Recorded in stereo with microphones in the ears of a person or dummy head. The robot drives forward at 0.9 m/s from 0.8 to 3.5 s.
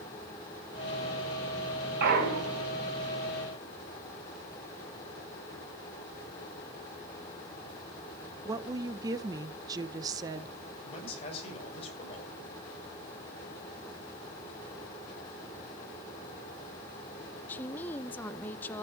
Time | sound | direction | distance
2.0 | a clunk | 55° right (ahead or behind) | 4.5 m
8.4 | a woman speaking | 20° right (ahead or behind) | 0.9 m
10.8 | a man speaking | 35° left (ahead or behind) | 6.5 m
17.5 | a woman speaking | 10° left (ahead or behind) | 0.7 m